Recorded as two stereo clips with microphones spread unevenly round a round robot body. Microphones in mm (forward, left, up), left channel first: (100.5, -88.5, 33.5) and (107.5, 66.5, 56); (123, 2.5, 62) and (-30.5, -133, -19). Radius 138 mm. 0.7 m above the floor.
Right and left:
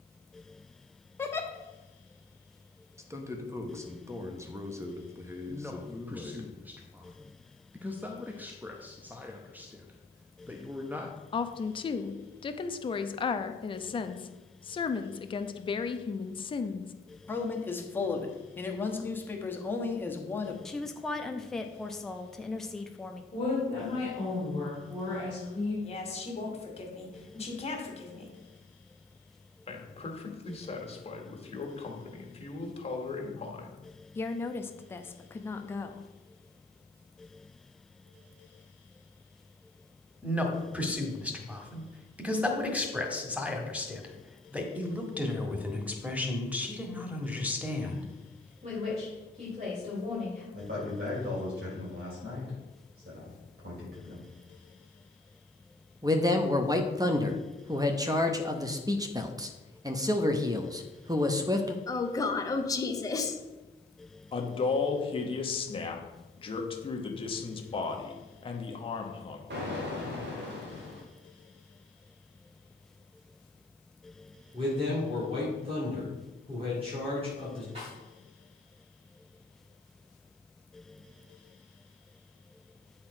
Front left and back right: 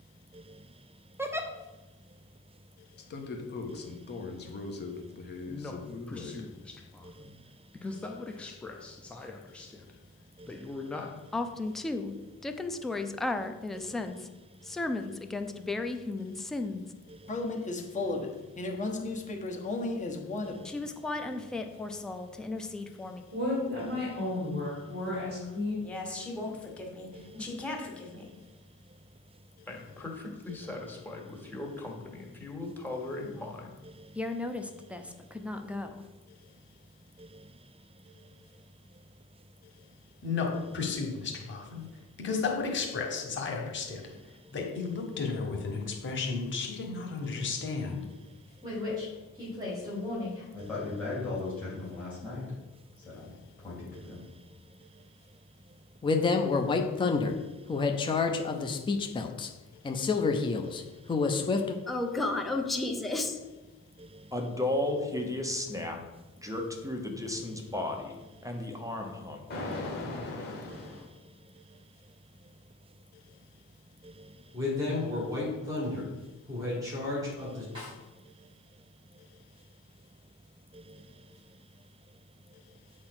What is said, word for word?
Stunted oaks and thorns rose out of the haze. No, pursued Mister Mothman, because that would express, as I understand it, that you were not. Often, too, Dickens' stories are, in a sense, sermons against very human sins. Parliament is full of it, and it runs newspapers only as one of... She was quite unfit, poor soul, to intercede for me. Would that my own work were as clean? Yes, she won't forgive me, and she can't forgive me. I am perfectly satisfied with your company if you will tolerate mine. Pierre noticed this, but could not go. No, pursued Mister Mothman, because that would express, as I understand it, that you looked at her with an expression she did not understand. With which he placed a warning. I thought you bagged all those gentlemen last night, said I, pointing to them. With them were White Thunder, who had charge of the speech belts, and Silverheels, who was swift. Oh God, oh Jesus. A dull, hideous snap jerked through the Disson's body, and the arm hung. With them were White Thunder, who had charge of the...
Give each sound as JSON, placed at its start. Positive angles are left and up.
{"t": 1.2, "sound": "a giggle", "azimuth_deg": -140, "distance_m": 0.7}
{"t": 3.0, "sound": "a man speaking", "azimuth_deg": 20, "distance_m": 1.2}
{"t": 5.5, "sound": "a man speaking", "azimuth_deg": 170, "distance_m": 0.6}
{"t": 11.3, "sound": "a woman speaking", "azimuth_deg": -75, "distance_m": 0.6}
{"t": 17.3, "sound": "a man speaking", "azimuth_deg": -25, "distance_m": 1.4}
{"t": 20.6, "sound": "a woman speaking", "azimuth_deg": -150, "distance_m": 0.6}
{"t": 23.3, "sound": "a woman speaking", "azimuth_deg": -150, "distance_m": 2.5}
{"t": 25.8, "sound": "a woman speaking", "azimuth_deg": -50, "distance_m": 2.0}
{"t": 29.7, "sound": "a man speaking", "azimuth_deg": -45, "distance_m": 1.8}
{"t": 34.1, "sound": "a woman speaking", "azimuth_deg": -130, "distance_m": 0.6}
{"t": 40.2, "sound": "a man speaking", "azimuth_deg": 5, "distance_m": 1.7}
{"t": 44.8, "sound": "a woman speaking", "azimuth_deg": 5, "distance_m": 1.7}
{"t": 48.6, "sound": "a woman speaking", "azimuth_deg": 150, "distance_m": 2.5}
{"t": 50.5, "sound": "a man speaking", "azimuth_deg": 130, "distance_m": 2.5}
{"t": 56.0, "sound": "a man speaking", "azimuth_deg": 135, "distance_m": 0.6}
{"t": 61.9, "sound": "a woman speaking", "azimuth_deg": -90, "distance_m": 0.9}
{"t": 64.3, "sound": "a man speaking", "azimuth_deg": -105, "distance_m": 1.1}
{"t": 69.5, "sound": "an explosion", "azimuth_deg": 100, "distance_m": 1.3}
{"t": 74.5, "sound": "a man speaking", "azimuth_deg": 155, "distance_m": 1.9}
{"t": 77.8, "sound": "a snare drum", "azimuth_deg": 155, "distance_m": 4.0}